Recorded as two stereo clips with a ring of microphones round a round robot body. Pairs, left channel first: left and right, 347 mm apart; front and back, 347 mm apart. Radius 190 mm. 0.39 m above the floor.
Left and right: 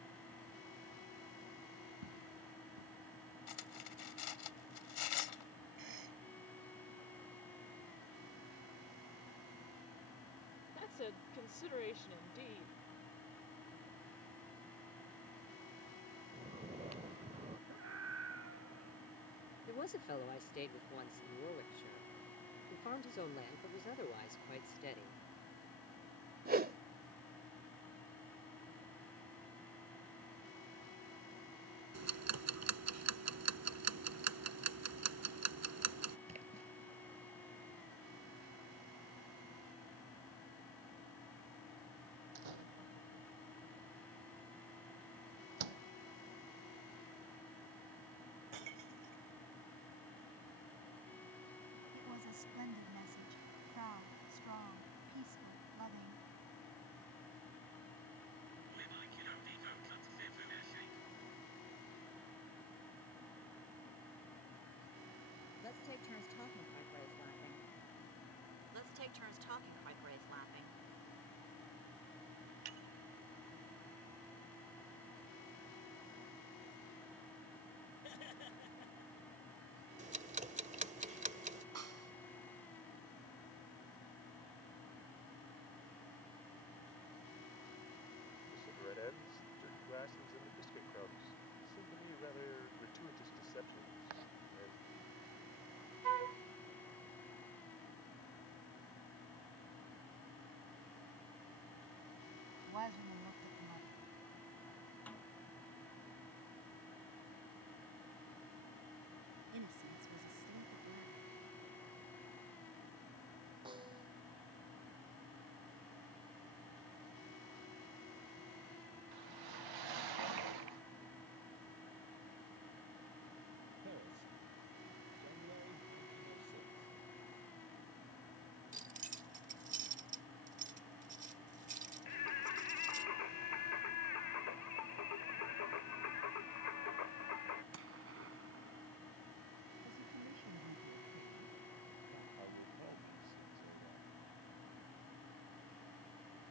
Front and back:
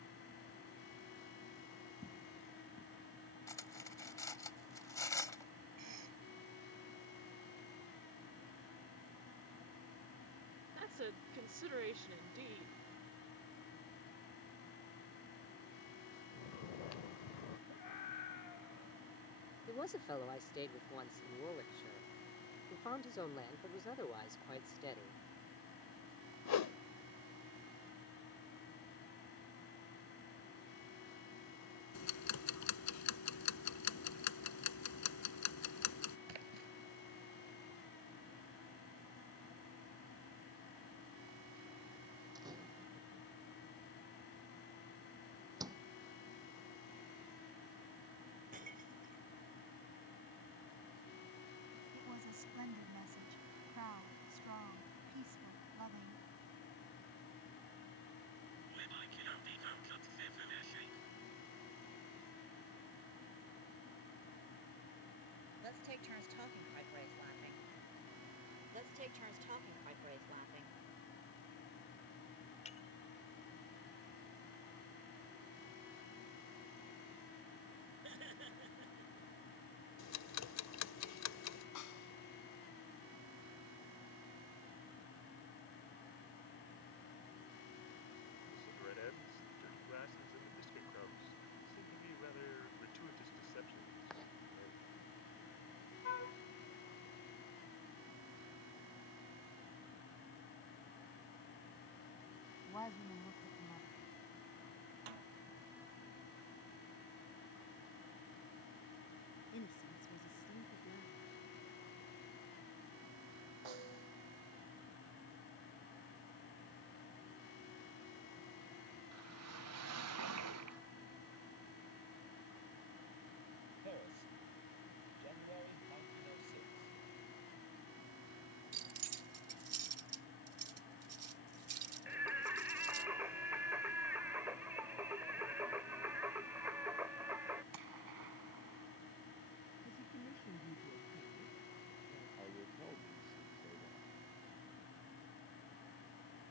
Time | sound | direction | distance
2.0 | footsteps | 95° right | ?
3.5 | cutlery clinking | 80° left | ?
5.8 | a cough | 130° right | ?
10.8 | a woman speaking | 150° left | ?
16.3 | snoring | 15° right | ?
17.7 | a scream | 45° right | ?
19.7 | a man speaking | 60° left | ?
26.4 | a whoosh | 30° right | ?
31.9 | ticking | 50° right | ?
36.3 | a splash | 165° right | ?
42.4 | a door slam | 100° right | ?
48.5 | breaking glass | 110° right | ?
51.9 | a woman speaking | 135° right | ?
58.7 | whispering | 155° right | ?
65.6 | a woman speaking | 170° left | ?
68.7 | a woman speaking | 120° right | ?
72.7 | breaking glass | 75° right | ?
78.0 | laughter | 125° left | ?
80.0 | ticking | 25° right | ?
81.8 | a snare drum | 45° right | ?
88.5 | a man speaking | 15° left | ?
94.1 | writing | 90° right | ?
96.0 | a flute | 60° right | ?
102.7 | a woman speaking | 80° right | ?
105.1 | a snare drum | 175° left | ?
109.5 | a woman speaking | 60° right | ?
113.7 | a snare drum | 170° right | ?
119.1 | a whoosh | 125° right | ?
123.8 | a man speaking | 155° right | ?
128.7 | keys jangling | 150° right | ?
132.1 | singing | 95° left | ?
137.7 | a gunshot | 145° right | ?
139.8 | a woman speaking | 65° right | ?
142.4 | a man speaking | 90° right | ?